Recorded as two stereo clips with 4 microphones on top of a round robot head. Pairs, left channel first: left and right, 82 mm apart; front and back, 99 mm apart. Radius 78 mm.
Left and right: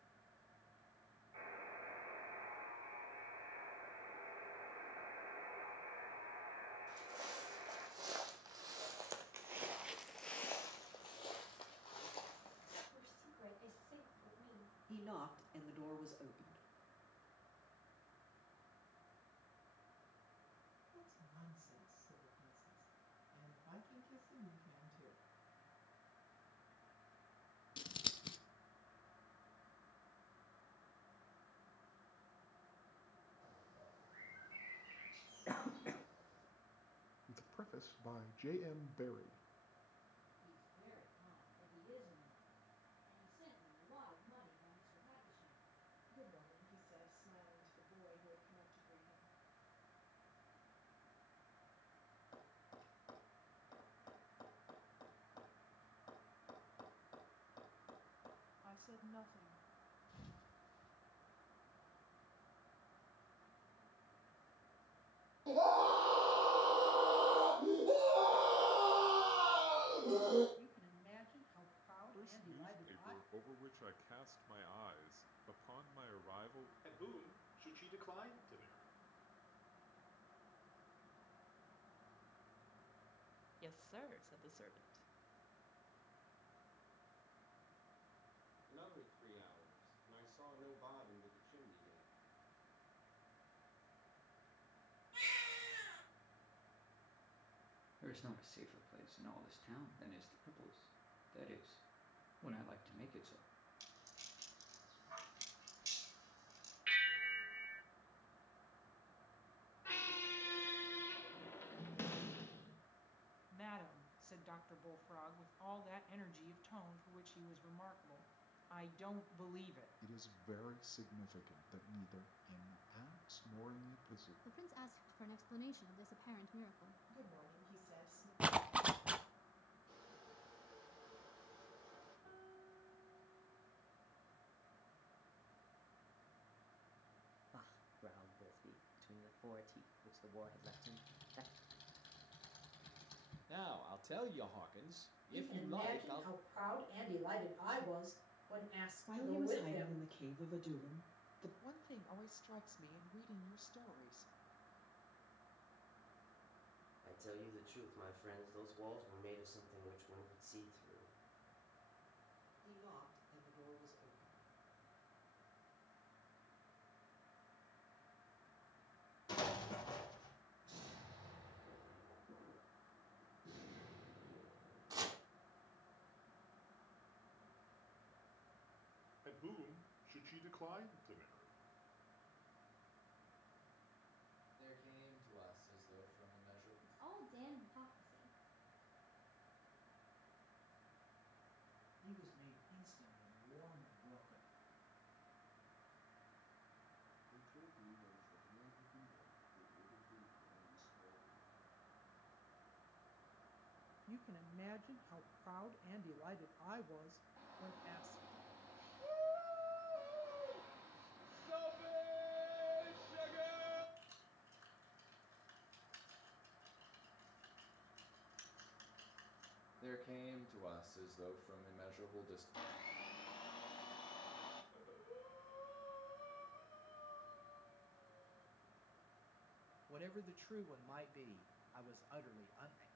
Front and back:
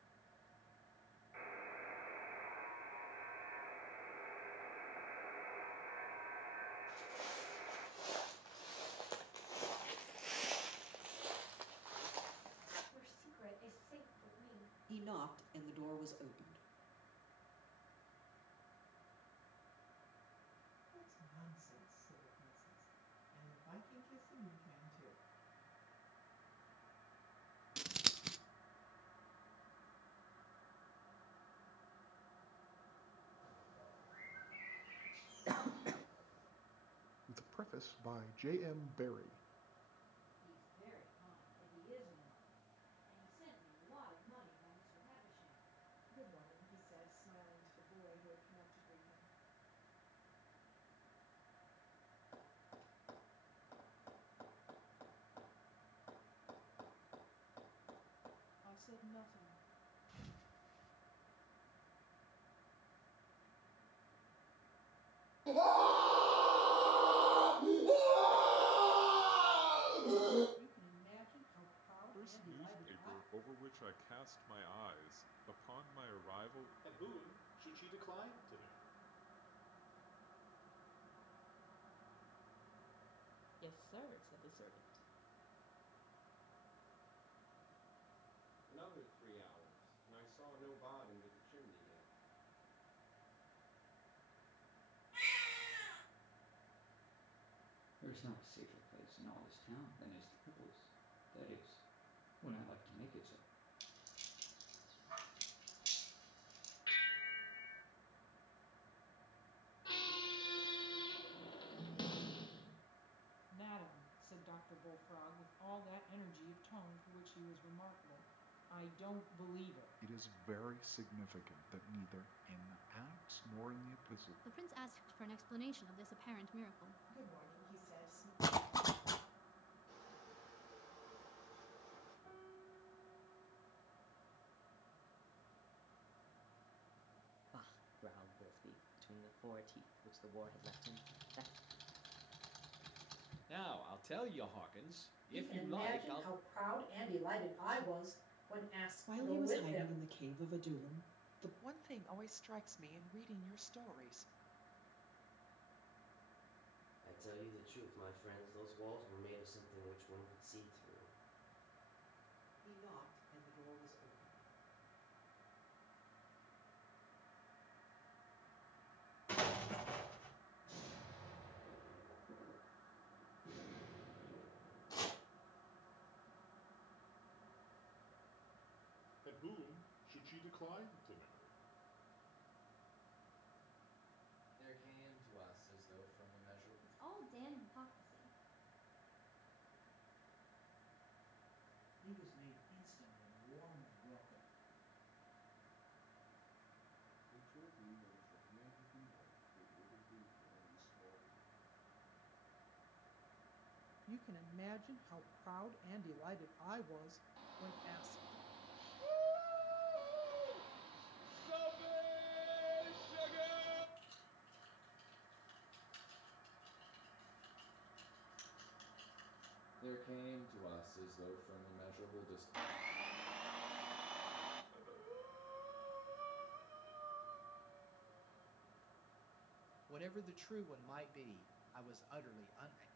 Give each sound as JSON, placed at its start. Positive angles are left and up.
{"t": 1.3, "sound": "a buzzer", "azimuth_deg": -95, "distance_m": 4.0}
{"t": 6.9, "sound": "footsteps", "azimuth_deg": -60, "distance_m": 2.5}
{"t": 12.9, "sound": "a woman speaking", "azimuth_deg": -95, "distance_m": 8.0}
{"t": 14.9, "sound": "a woman speaking", "azimuth_deg": -165, "distance_m": 1.7}
{"t": 20.9, "sound": "a woman speaking", "azimuth_deg": -80, "distance_m": 5.0}
{"t": 27.8, "sound": "scissors", "azimuth_deg": 95, "distance_m": 0.6}
{"t": 33.4, "sound": "a bird", "azimuth_deg": -60, "distance_m": 5.0}
{"t": 35.5, "sound": "a cough", "azimuth_deg": 155, "distance_m": 1.0}
{"t": 37.3, "sound": "a man speaking", "azimuth_deg": 135, "distance_m": 1.0}
{"t": 40.4, "sound": "a woman speaking", "azimuth_deg": -90, "distance_m": 6.5}
{"t": 46.1, "sound": "a woman speaking", "azimuth_deg": -115, "distance_m": 2.5}
{"t": 52.3, "sound": "tapping", "azimuth_deg": 65, "distance_m": 3.5}
{"t": 58.6, "sound": "a woman speaking", "azimuth_deg": -20, "distance_m": 1.7}
{"t": 60.1, "sound": "a thud", "azimuth_deg": 95, "distance_m": 0.8}
{"t": 65.5, "sound": "a scream", "azimuth_deg": -95, "distance_m": 2.0}
{"t": 70.6, "sound": "a woman speaking", "azimuth_deg": 15, "distance_m": 4.0}
{"t": 72.1, "sound": "a man speaking", "azimuth_deg": -135, "distance_m": 0.6}
{"t": 76.8, "sound": "a man speaking", "azimuth_deg": 25, "distance_m": 3.5}
{"t": 83.6, "sound": "a woman speaking", "azimuth_deg": 5, "distance_m": 1.2}
{"t": 88.7, "sound": "a man speaking", "azimuth_deg": -55, "distance_m": 3.5}
{"t": 95.1, "sound": "a baby crying", "azimuth_deg": -100, "distance_m": 8.0}
{"t": 98.0, "sound": "a man speaking", "azimuth_deg": -5, "distance_m": 1.7}
{"t": 103.8, "sound": "a rattle", "azimuth_deg": -135, "distance_m": 2.5}
{"t": 106.9, "sound": "a bell", "azimuth_deg": -20, "distance_m": 0.9}
{"t": 109.8, "sound": "a squeak", "azimuth_deg": 30, "distance_m": 0.8}
{"t": 113.5, "sound": "a woman speaking", "azimuth_deg": 10, "distance_m": 1.5}
{"t": 120.0, "sound": "a man speaking", "azimuth_deg": 115, "distance_m": 1.0}
{"t": 124.5, "sound": "a woman speaking", "azimuth_deg": 90, "distance_m": 0.6}
{"t": 127.1, "sound": "a woman speaking", "azimuth_deg": -90, "distance_m": 4.5}
{"t": 128.4, "sound": "a zipper", "azimuth_deg": -20, "distance_m": 0.7}
{"t": 129.9, "sound": "crushing", "azimuth_deg": -85, "distance_m": 8.0}
{"t": 132.2, "sound": "a piano", "azimuth_deg": -95, "distance_m": 7.0}
{"t": 137.5, "sound": "a man speaking", "azimuth_deg": -140, "distance_m": 1.1}
{"t": 140.4, "sound": "typing on a keyboard", "azimuth_deg": 85, "distance_m": 3.0}
{"t": 143.5, "sound": "a man speaking", "azimuth_deg": -85, "distance_m": 1.2}
{"t": 145.3, "sound": "a woman speaking", "azimuth_deg": -95, "distance_m": 7.5}
{"t": 149.1, "sound": "a woman speaking", "azimuth_deg": -170, "distance_m": 1.6}
{"t": 151.6, "sound": "a woman speaking", "azimuth_deg": 95, "distance_m": 1.1}
{"t": 157.0, "sound": "a man speaking", "azimuth_deg": -40, "distance_m": 3.0}
{"t": 162.6, "sound": "a woman speaking", "azimuth_deg": -65, "distance_m": 8.0}
{"t": 169.3, "sound": "an explosion", "azimuth_deg": 70, "distance_m": 2.5}
{"t": 170.6, "sound": "an explosion", "azimuth_deg": -75, "distance_m": 8.0}
{"t": 174.9, "sound": "chopping", "azimuth_deg": -55, "distance_m": 1.7}
{"t": 179.2, "sound": "a man speaking", "azimuth_deg": -35, "distance_m": 2.0}
{"t": 184.6, "sound": "a man speaking", "azimuth_deg": -90, "distance_m": 7.0}
{"t": 186.8, "sound": "a woman speaking", "azimuth_deg": -85, "distance_m": 1.3}
{"t": 192.0, "sound": "a man speaking", "azimuth_deg": -60, "distance_m": 6.0}
{"t": 197.3, "sound": "a man speaking", "azimuth_deg": -65, "distance_m": 6.5}
{"t": 204.1, "sound": "a woman speaking", "azimuth_deg": -140, "distance_m": 0.8}
{"t": 207.4, "sound": "a shout", "azimuth_deg": -150, "distance_m": 1.7}
{"t": 214.0, "sound": "keys jangling", "azimuth_deg": -40, "distance_m": 4.0}
{"t": 219.8, "sound": "a man speaking", "azimuth_deg": -5, "distance_m": 2.0}
{"t": 222.5, "sound": "a blender", "azimuth_deg": 105, "distance_m": 1.4}
{"t": 224.7, "sound": "breathing", "azimuth_deg": 130, "distance_m": 2.5}
{"t": 229.9, "sound": "a man speaking", "azimuth_deg": -105, "distance_m": 1.1}